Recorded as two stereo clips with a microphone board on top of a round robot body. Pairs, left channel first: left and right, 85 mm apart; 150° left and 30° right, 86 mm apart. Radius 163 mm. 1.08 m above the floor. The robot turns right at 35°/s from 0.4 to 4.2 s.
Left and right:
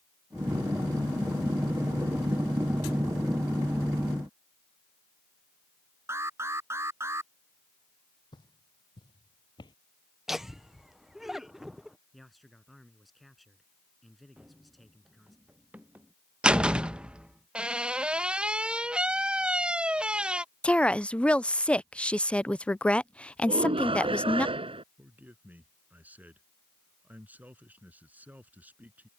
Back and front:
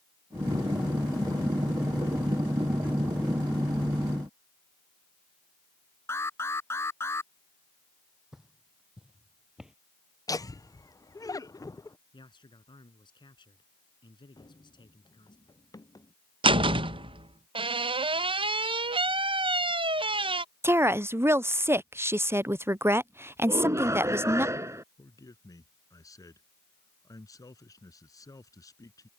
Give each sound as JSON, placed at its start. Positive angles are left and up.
{"t": 6.1, "sound": "an alarm", "azimuth_deg": -150}
{"t": 8.3, "sound": "footsteps", "azimuth_deg": 55}
{"t": 10.3, "sound": "laughter", "azimuth_deg": -175}
{"t": 12.1, "sound": "a man speaking", "azimuth_deg": 180}
{"t": 14.4, "sound": "running footsteps", "azimuth_deg": -170}
{"t": 16.4, "sound": "a door slam", "azimuth_deg": -10}
{"t": 20.6, "sound": "a woman speaking", "azimuth_deg": 20}
{"t": 23.5, "sound": "a shout", "azimuth_deg": -90}
{"t": 25.0, "sound": "a man speaking", "azimuth_deg": -160}